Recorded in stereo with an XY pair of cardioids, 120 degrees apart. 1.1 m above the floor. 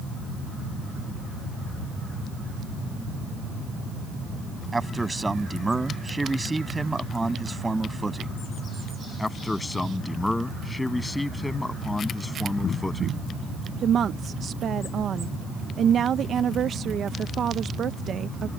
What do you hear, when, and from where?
4.7 s a man speaking: 15° right
9.2 s a man speaking: 10° left
13.8 s a woman speaking: 50° right